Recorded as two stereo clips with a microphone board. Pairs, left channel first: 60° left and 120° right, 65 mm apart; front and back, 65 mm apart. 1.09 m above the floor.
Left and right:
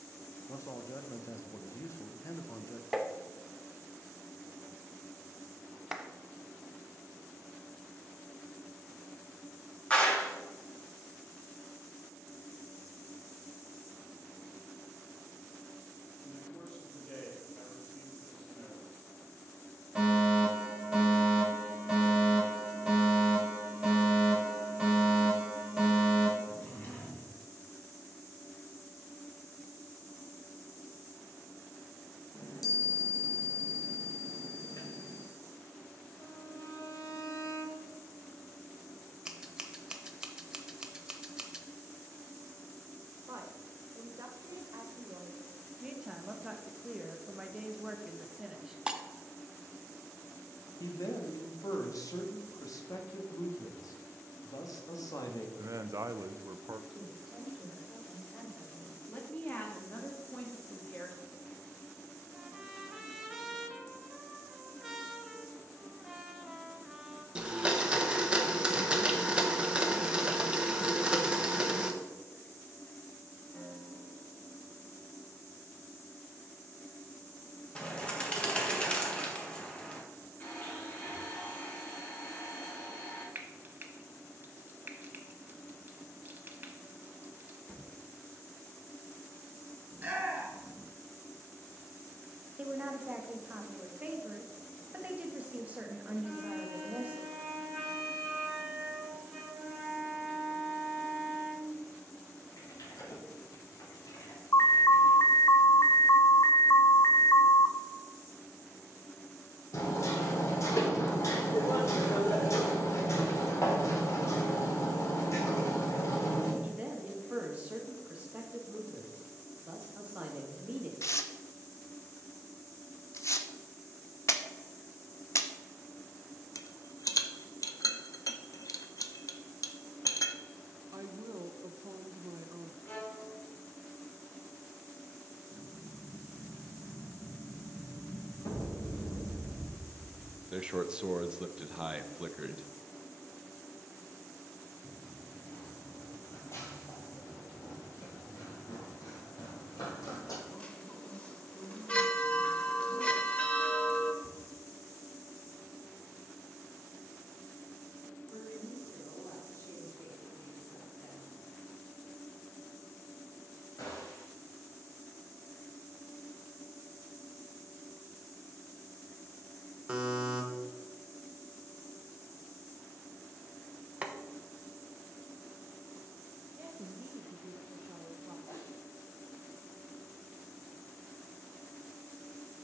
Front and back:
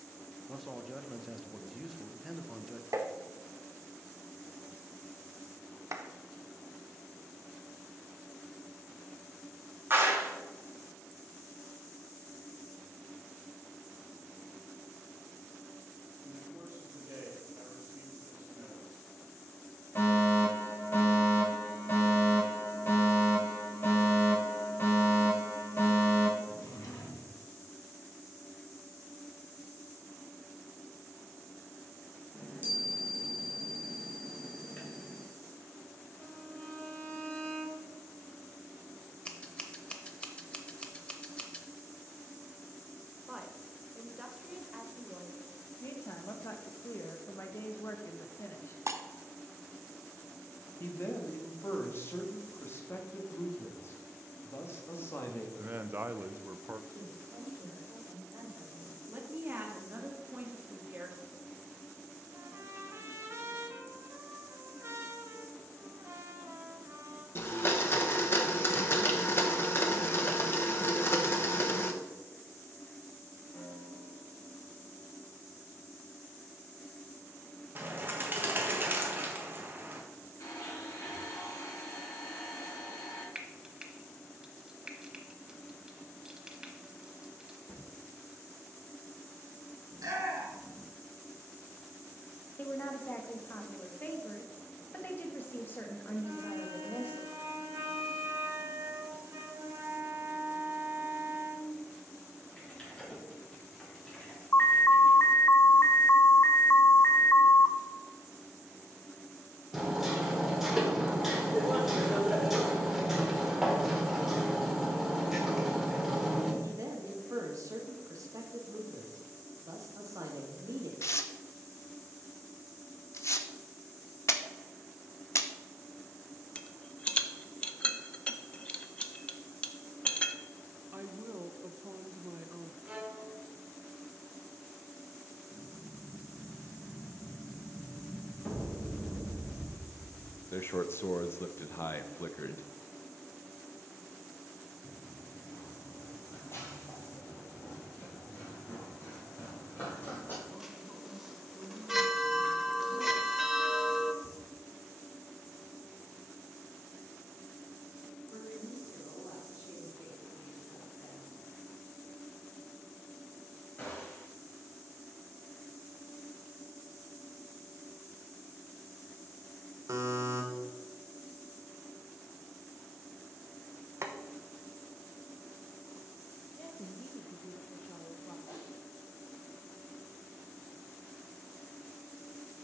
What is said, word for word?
Once all judgments as to what is useful depend upon judgment. Meantime, I've got to clear, for my day's work isn't finished. He then infers certain prospective movements, thus assigning the man's eyelids were parted. Let me add another point of view here. They were not exactly popular favorites, but they did receive certain undesirable answers. He then infers certain prospective movements, thus assigning meaning. Their short swords lifted high flickered.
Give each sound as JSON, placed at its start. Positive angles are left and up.
{"t": 0.5, "sound": "a man speaking", "azimuth_deg": 90, "distance_m": 0.8}
{"t": 2.9, "sound": "tapping", "azimuth_deg": 155, "distance_m": 0.8}
{"t": 5.9, "sound": "a clap", "azimuth_deg": 160, "distance_m": 0.7}
{"t": 9.9, "sound": "a clap", "azimuth_deg": 130, "distance_m": 1.7}
{"t": 16.2, "sound": "a man speaking", "azimuth_deg": 135, "distance_m": 2.0}
{"t": 19.9, "sound": "a fire alarm", "azimuth_deg": -40, "distance_m": 3.5}
{"t": 26.4, "sound": "a drawer", "azimuth_deg": 0, "distance_m": 2.5}
{"t": 32.3, "sound": "a chime", "azimuth_deg": 65, "distance_m": 2.0}
{"t": 36.2, "sound": "a violin", "azimuth_deg": 60, "distance_m": 1.0}
{"t": 39.2, "sound": "scissors", "azimuth_deg": -50, "distance_m": 0.9}
{"t": 43.3, "sound": "a woman speaking", "azimuth_deg": -105, "distance_m": 1.3}
{"t": 45.8, "sound": "a woman speaking", "azimuth_deg": -40, "distance_m": 1.2}
{"t": 48.9, "sound": "breaking glass", "azimuth_deg": 170, "distance_m": 0.7}
{"t": 50.8, "sound": "a man speaking", "azimuth_deg": 45, "distance_m": 1.3}
{"t": 55.6, "sound": "a man speaking", "azimuth_deg": -135, "distance_m": 0.5}
{"t": 56.9, "sound": "a woman speaking", "azimuth_deg": 150, "distance_m": 2.5}
{"t": 59.1, "sound": "a woman speaking", "azimuth_deg": 120, "distance_m": 1.7}
{"t": 62.3, "sound": "a trumpet", "azimuth_deg": 155, "distance_m": 1.3}
{"t": 67.3, "sound": "a blender", "azimuth_deg": -50, "distance_m": 1.0}
{"t": 73.5, "sound": "a guitar", "azimuth_deg": -10, "distance_m": 2.5}
{"t": 77.8, "sound": "a bird", "azimuth_deg": 130, "distance_m": 1.4}
{"t": 80.4, "sound": "a blender", "azimuth_deg": 0, "distance_m": 3.0}
{"t": 83.3, "sound": "frying", "azimuth_deg": -110, "distance_m": 1.0}
{"t": 87.7, "sound": "a thud", "azimuth_deg": -15, "distance_m": 3.5}
{"t": 89.9, "sound": "a shout", "azimuth_deg": 180, "distance_m": 3.0}
{"t": 92.6, "sound": "a woman speaking", "azimuth_deg": -55, "distance_m": 1.4}
{"t": 96.2, "sound": "a flute", "azimuth_deg": 150, "distance_m": 2.5}
{"t": 102.6, "sound": "typing on a keyboard", "azimuth_deg": 70, "distance_m": 3.0}
{"t": 104.5, "sound": "an alarm", "azimuth_deg": 45, "distance_m": 0.7}
{"t": 109.7, "sound": "hammering", "azimuth_deg": 95, "distance_m": 1.8}
{"t": 116.6, "sound": "a man speaking", "azimuth_deg": 175, "distance_m": 1.8}
{"t": 121.0, "sound": "tearing paper", "azimuth_deg": 30, "distance_m": 0.6}
{"t": 126.5, "sound": "a rattle", "azimuth_deg": 70, "distance_m": 0.6}
{"t": 130.9, "sound": "a woman speaking", "azimuth_deg": -130, "distance_m": 0.6}
{"t": 132.8, "sound": "a violin", "azimuth_deg": 115, "distance_m": 1.3}
{"t": 135.5, "sound": "an explosion", "azimuth_deg": 75, "distance_m": 3.5}
{"t": 140.5, "sound": "a man speaking", "azimuth_deg": -45, "distance_m": 0.5}
{"t": 144.8, "sound": "running footsteps", "azimuth_deg": 0, "distance_m": 1.5}
{"t": 150.5, "sound": "a chime", "azimuth_deg": 100, "distance_m": 0.8}
{"t": 154.2, "sound": "a cupboard door", "azimuth_deg": -25, "distance_m": 3.0}
{"t": 158.3, "sound": "a woman speaking", "azimuth_deg": 10, "distance_m": 4.0}
{"t": 163.8, "sound": "a gunshot", "azimuth_deg": 60, "distance_m": 3.0}
{"t": 169.9, "sound": "a buzzer", "azimuth_deg": 170, "distance_m": 1.2}
{"t": 174.0, "sound": "boiling", "azimuth_deg": 180, "distance_m": 0.9}
{"t": 176.6, "sound": "a woman speaking", "azimuth_deg": -60, "distance_m": 0.8}
{"t": 178.5, "sound": "a snare drum", "azimuth_deg": 25, "distance_m": 3.0}